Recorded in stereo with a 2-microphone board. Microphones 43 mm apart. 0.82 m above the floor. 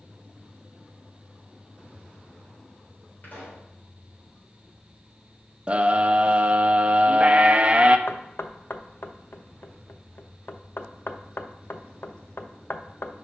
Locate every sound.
3.2 s a pop: 50° left (ahead or behind), 3.5 m
5.7 s a scream: 30° right (ahead or behind), 0.5 m
8.1 s knocking: 65° left (ahead or behind), 0.6 m